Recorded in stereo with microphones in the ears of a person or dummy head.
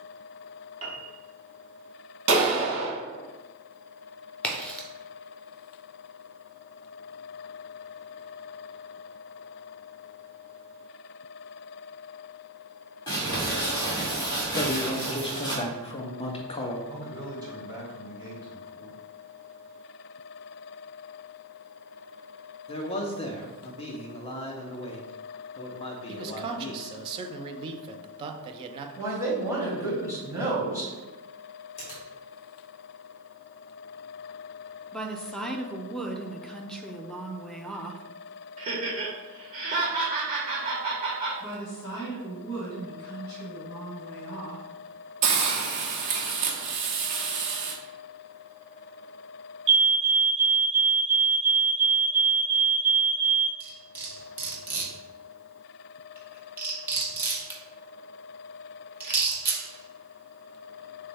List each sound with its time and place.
0.8 s a piano: 30° right (ahead or behind), 1.3 m
2.3 s a clap: 60° right (ahead or behind), 2 m
4.4 s a crack: 5° left (ahead or behind), 0.7 m
13.1 s crumpling: 25° left (ahead or behind), 1.6 m
14.6 s a man speaking: 30° left (ahead or behind), 0.6 m
16.9 s a man speaking: 20° right (ahead or behind), 1.3 m
22.7 s a man speaking: 30° left (ahead or behind), 0.8 m
26.1 s a man speaking: 30° right (ahead or behind), 0.5 m
29.0 s a man speaking: 15° right (ahead or behind), 1.5 m
31.8 s a finger snap: 35° left (ahead or behind), 1.7 m
34.9 s a woman speaking: centre (ahead or behind), 0.5 m
38.6 s laughter: 25° right (ahead or behind), 1.1 m
41.4 s a woman speaking: 20° left (ahead or behind), 1.0 m
45.2 s a hiss: 40° right (ahead or behind), 0.8 m
49.7 s a fire alarm: 30° right (ahead or behind), 1.0 m
53.6 s cutlery clinking: 15° right (ahead or behind), 0.9 m